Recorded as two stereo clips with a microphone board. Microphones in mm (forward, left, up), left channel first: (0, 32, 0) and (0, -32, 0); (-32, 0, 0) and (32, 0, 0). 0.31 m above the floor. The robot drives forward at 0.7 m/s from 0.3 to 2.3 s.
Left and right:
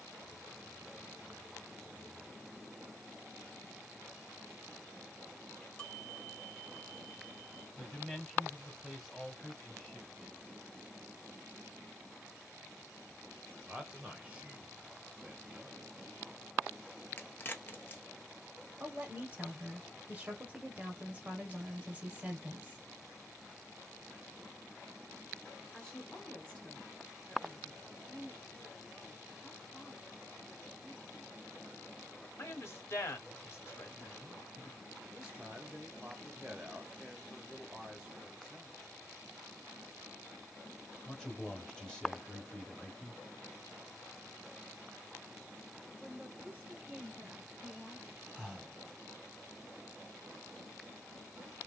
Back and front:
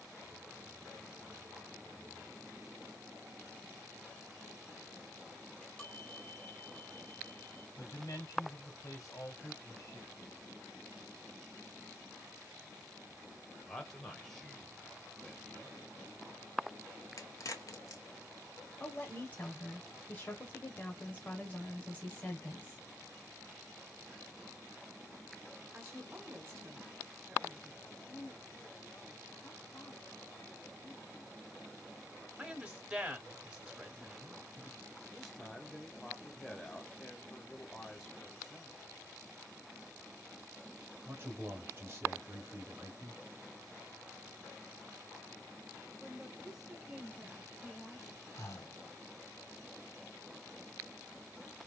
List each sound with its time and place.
5.5 s a chime: 135° left, 1.5 m
7.8 s a man speaking: 175° left, 2.5 m
13.7 s a man speaking: 105° right, 1.3 m
17.2 s a crack: 150° left, 0.9 m
18.8 s a woman speaking: 140° right, 1.1 m
25.7 s a woman speaking: 25° left, 1.5 m
27.8 s a woman speaking: 165° left, 2.5 m
32.4 s a woman speaking: 70° left, 1.6 m
35.1 s a man speaking: 125° right, 0.9 m
41.0 s a man speaking: 15° left, 1.2 m
46.0 s a woman speaking: 80° right, 1.0 m
48.3 s breathing: 170° right, 2.5 m